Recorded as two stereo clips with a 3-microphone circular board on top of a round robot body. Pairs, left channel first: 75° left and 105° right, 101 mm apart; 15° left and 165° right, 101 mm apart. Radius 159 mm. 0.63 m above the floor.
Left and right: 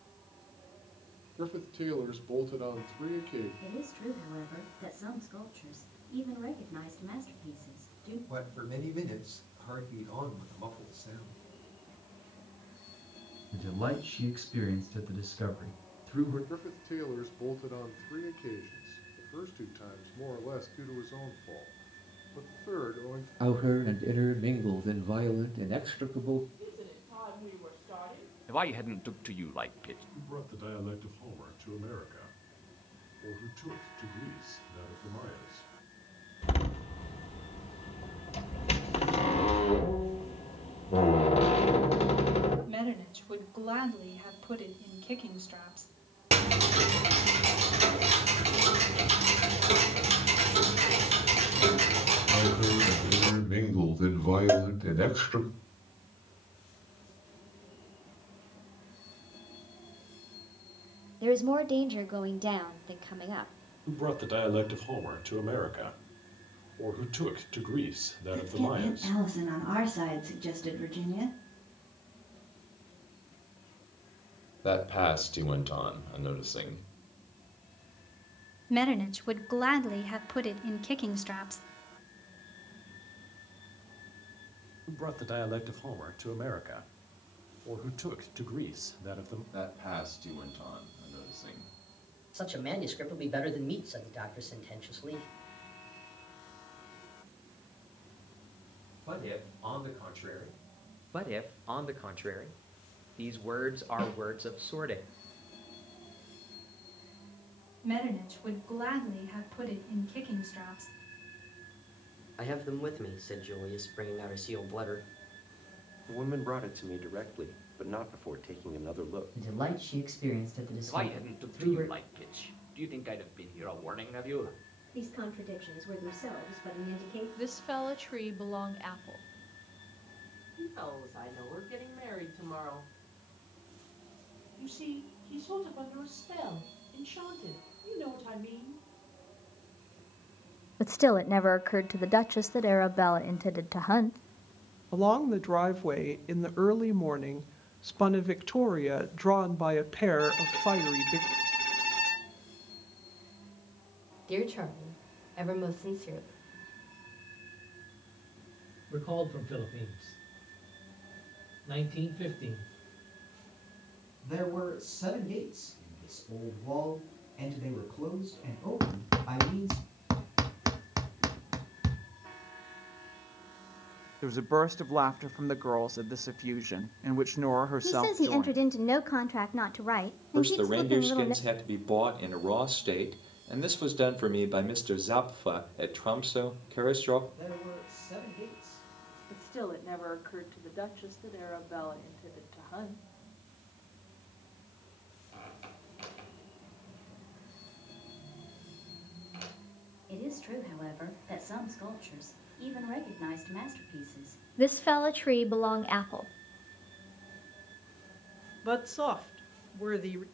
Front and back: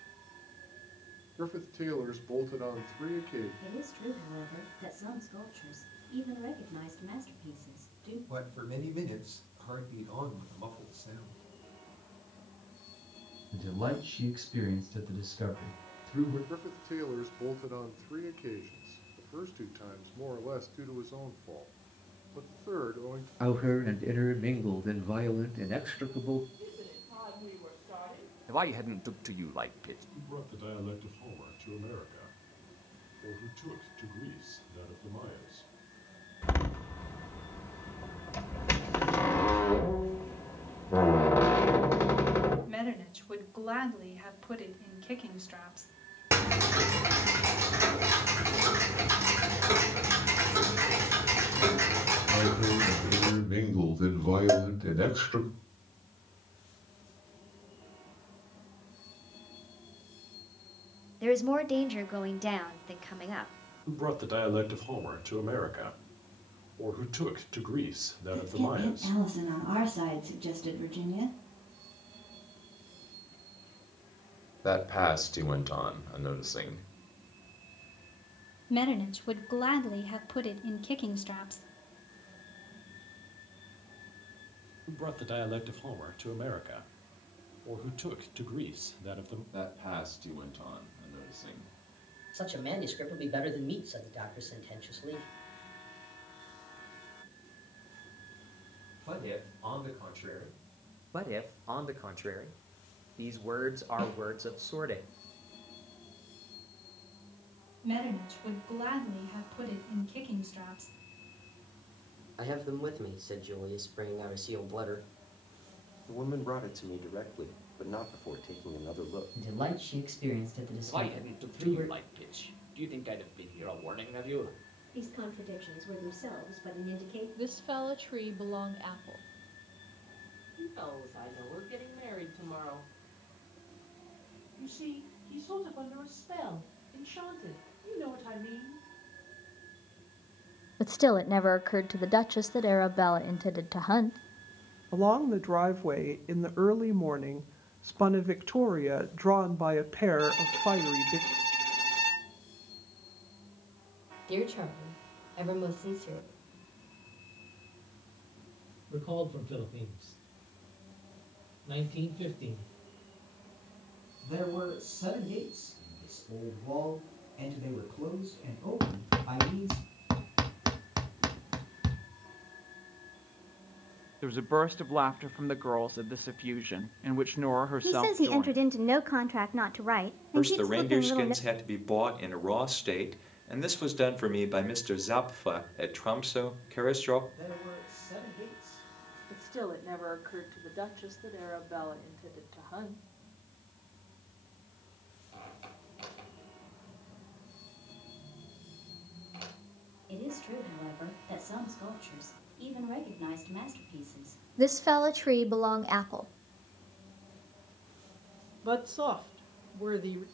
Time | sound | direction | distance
1.4 | a man speaking | 110° right | 2.5 m
3.6 | a woman speaking | 170° right | 8 m
8.3 | a man speaking | 150° right | 5 m
13.5 | a man speaking | 125° right | 5 m
16.5 | a man speaking | 135° left | 1.7 m
23.4 | a man speaking | 90° right | 1.2 m
26.6 | a woman speaking | 145° right | 3 m
28.5 | a man speaking | 145° left | 0.9 m
30.1 | a man speaking | 155° right | 8.5 m
36.4 | a door slam | 80° left | 2 m
42.7 | a woman speaking | 85° right | 2.5 m
46.3 | ticking | 100° right | 1.2 m
52.3 | a man speaking | 135° right | 4 m
54.5 | a cowbell | 150° right | 0.9 m
61.2 | a woman speaking | 75° right | 1.5 m
63.9 | a man speaking | 120° right | 2.5 m
68.3 | a woman speaking | 150° right | 9 m
74.6 | a man speaking | 65° left | 2 m
78.7 | a woman speaking | 10° right | 1.4 m
84.9 | a man speaking | 160° right | 1.8 m
89.5 | a man speaking | 150° right | 6.5 m
92.3 | a man speaking | 175° left | 4 m
99.1 | a man speaking | 150° right | 5.5 m
101.1 | a man speaking | 165° right | 1.3 m
104.0 | a snare drum | straight behind | 5 m
107.8 | a woman speaking | 175° right | 6 m
112.4 | a man speaking | 155° left | 3 m
116.1 | a man speaking | 30° right | 2.5 m
119.3 | a man speaking | 155° right | 3.5 m
120.9 | a man speaking | straight behind | 2.5 m
124.9 | a woman speaking | 160° right | 10 m
127.4 | a woman speaking | 165° left | 1.3 m
130.6 | a woman speaking | 165° right | 8 m
134.6 | a woman speaking | 130° right | 3 m
140.8 | a woman speaking | 30° left | 0.6 m
144.9 | a woman speaking | 160° left | 1.1 m
150.2 | a violin | 175° right | 4 m
154.3 | a woman speaking | 175° left | 3 m
158.9 | a man speaking | 155° right | 9 m
164.2 | a man speaking | straight behind | 5 m
168.8 | hammering | 145° right | 1.2 m
174.2 | a woman speaking | 110° right | 0.6 m
177.8 | a woman speaking | 130° left | 0.9 m
180.3 | a man speaking | 80° right | 2 m
187.3 | a man speaking | 145° right | 4 m
189.3 | a woman speaking | 140° left | 2.5 m
195.3 | a squeak | 135° right | 5.5 m
200.1 | a woman speaking | 175° right | 5.5 m
204.6 | a woman speaking | 145° left | 1.1 m
208.6 | a woman speaking | 170° left | 1.3 m